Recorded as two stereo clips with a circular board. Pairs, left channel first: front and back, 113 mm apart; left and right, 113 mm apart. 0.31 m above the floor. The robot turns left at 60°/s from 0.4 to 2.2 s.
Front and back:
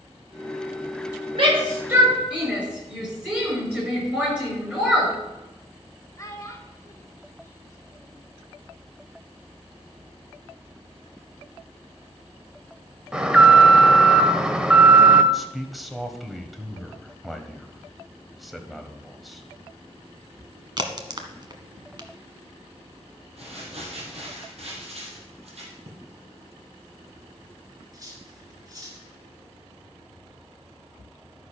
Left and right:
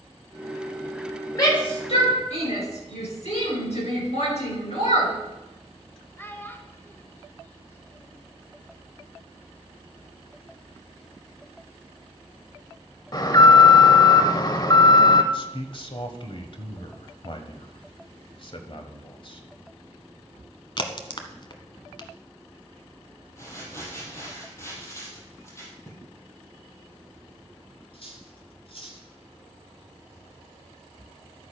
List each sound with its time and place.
1.4 s a shout: 150° left, 5 m; by 5.1 s 100° left, 5 m
6.2 s a child speaking: 35° left, 1.1 m
13.1 s an alarm: 105° left, 0.8 m
15.3 s a man speaking: 90° left, 1.2 m
20.8 s a crack: 135° left, 1.1 m
23.4 s crumpling: 155° left, 3 m
27.9 s cutlery clinking: 125° left, 3 m